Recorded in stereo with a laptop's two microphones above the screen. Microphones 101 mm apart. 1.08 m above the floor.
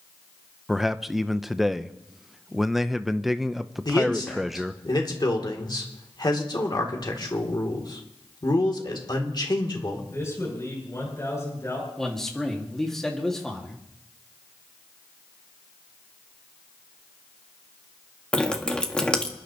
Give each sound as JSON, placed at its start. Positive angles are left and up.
{"t": 0.7, "sound": "a man speaking", "side_deg": -5, "distance_m": 0.7}
{"t": 3.9, "sound": "a man speaking", "side_deg": 40, "distance_m": 3.0}
{"t": 10.1, "sound": "a man speaking", "side_deg": 30, "distance_m": 7.0}
{"t": 12.0, "sound": "a man speaking", "side_deg": 5, "distance_m": 1.9}
{"t": 18.3, "sound": "dripping", "side_deg": 10, "distance_m": 1.6}